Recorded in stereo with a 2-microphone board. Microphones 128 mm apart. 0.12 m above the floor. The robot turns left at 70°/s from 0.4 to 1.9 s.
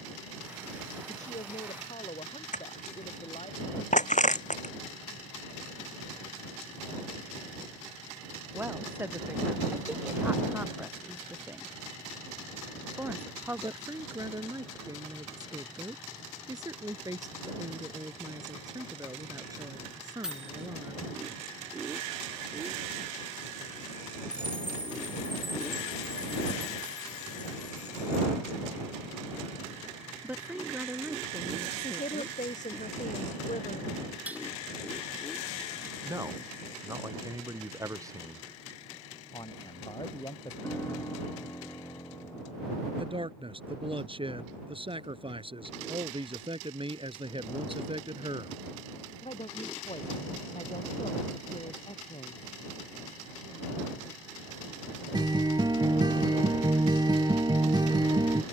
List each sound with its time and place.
1.1 s a woman speaking: 115° left; by 3.5 s 60° left
2.5 s crushing: 75° left (ahead or behind)
8.5 s a woman speaking: 15° right (ahead or behind)
13.6 s a woman speaking: 30° right (ahead or behind)
20.2 s a microwave: 5° right (ahead or behind)
24.3 s a chime: 40° right (ahead or behind)
30.2 s a woman speaking: 15° right (ahead or behind)
31.8 s a woman speaking: 75° left (ahead or behind)
34.3 s tapping: 15° right (ahead or behind)
36.0 s a man speaking: 25° right (ahead or behind)
39.3 s a man speaking: 35° left (ahead or behind)
40.6 s a piano: 25° left (ahead or behind)
43.0 s a man speaking: 45° right (ahead or behind)
49.2 s a man speaking: 55° left (ahead or behind)
55.1 s a guitar: 35° right (ahead or behind)